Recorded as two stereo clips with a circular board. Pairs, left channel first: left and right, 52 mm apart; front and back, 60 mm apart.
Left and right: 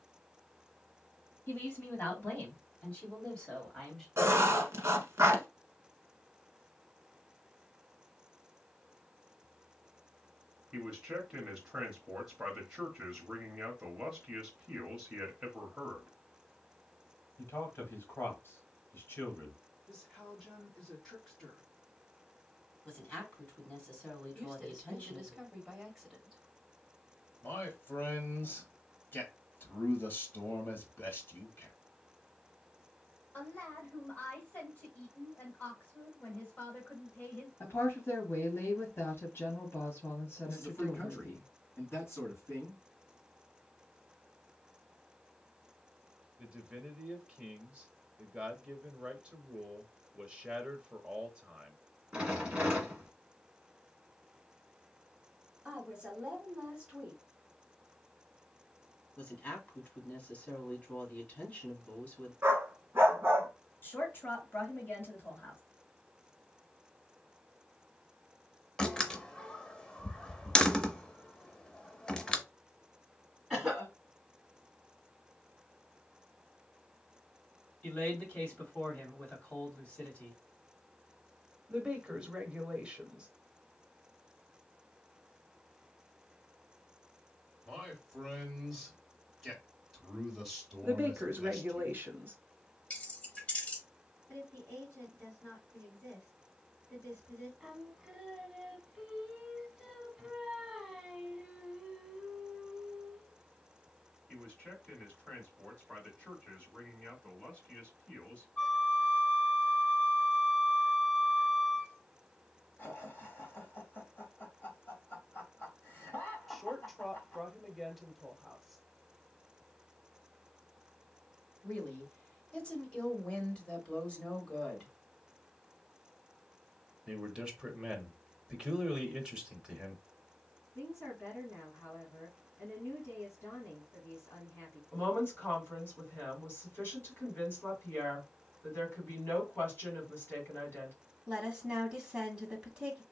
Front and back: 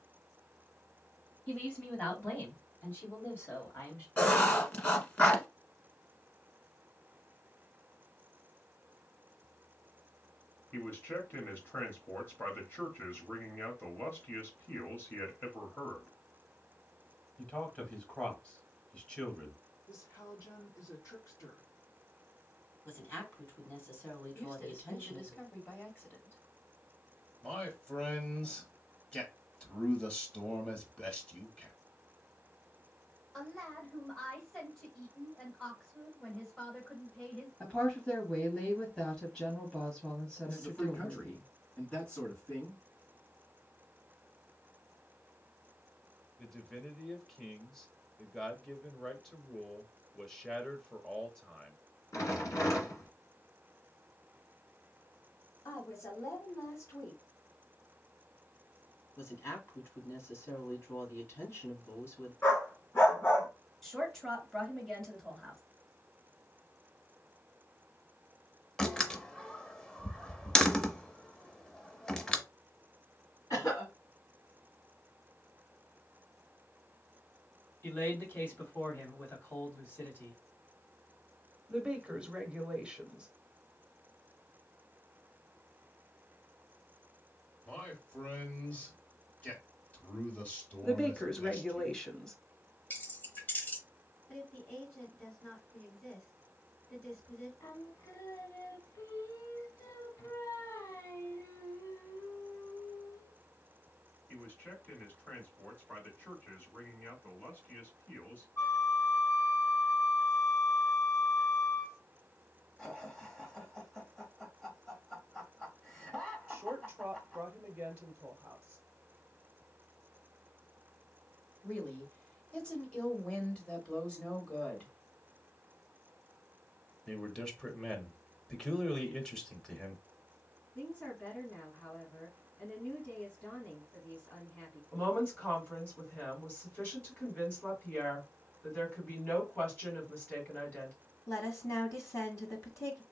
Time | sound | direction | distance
1.5 | a woman speaking | 55° left | 2.5 m
4.2 | writing | 60° right | 1.1 m
10.7 | a man speaking | 15° right | 1.1 m
17.4 | a man speaking | 65° left | 1.4 m
19.9 | a woman speaking | 5° left | 2.5 m
22.9 | a woman speaking | 30° left | 2.5 m
24.4 | a woman speaking | 15° right | 1.4 m
27.4 | a man speaking | 65° left | 1.6 m
33.3 | a woman speaking | 65° left | 1.5 m
37.6 | a woman speaking | 70° left | 1.7 m
40.5 | a man speaking | 60° left | 2.5 m
46.4 | a man speaking | 75° right | 0.9 m
52.1 | a rattle | 20° right | 1.3 m
55.6 | a woman speaking | 20° right | 2.0 m
59.2 | a woman speaking | 30° left | 1.6 m
62.4 | a dog barking | 50° right | 1.3 m
63.8 | a woman speaking | 80° left | 1.9 m
68.8 | a door slam | 55° left | 0.6 m
73.5 | a cough | straight ahead | 2.0 m
77.8 | a man speaking | 35° left | 2.0 m
81.7 | a woman speaking | 130° right | 1.0 m
87.7 | a man speaking | straight ahead | 1.6 m
90.8 | a woman speaking | 75° right | 1.2 m
92.9 | keys jangling | 40° left | 0.9 m
94.3 | a woman speaking | 50° left | 2.5 m
97.6 | singing | 10° right | 0.9 m
104.3 | a man speaking | 35° left | 1.9 m
108.6 | a flute | 30° left | 1.3 m
112.8 | laughter | 75° left | 1.7 m
116.5 | a woman speaking | 175° left | 1.0 m
121.6 | a woman speaking | 50° left | 1.3 m
127.1 | a man speaking | 60° right | 1.0 m
130.8 | a woman speaking | 60° left | 2.5 m
134.9 | a woman speaking | 55° left | 2.5 m
141.3 | a woman speaking | 20° right | 1.7 m